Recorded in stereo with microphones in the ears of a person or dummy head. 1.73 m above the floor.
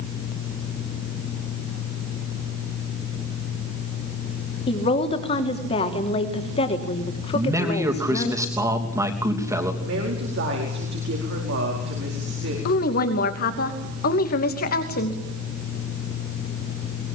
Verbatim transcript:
He rolled upon his back and lay pathetically with crooked legs. Merry your Christmas, Bob, my good fellow. Mary desires you to give her love to Missus Sid. Only one more, Papa. Only for Mister Elton.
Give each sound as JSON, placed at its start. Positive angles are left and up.
{"t": 4.7, "sound": "a woman speaking", "side_deg": 35, "distance_m": 3.0}
{"t": 7.3, "sound": "a man speaking", "side_deg": -15, "distance_m": 3.0}
{"t": 9.8, "sound": "a woman speaking", "side_deg": -65, "distance_m": 4.5}
{"t": 12.7, "sound": "a woman speaking", "side_deg": 55, "distance_m": 2.5}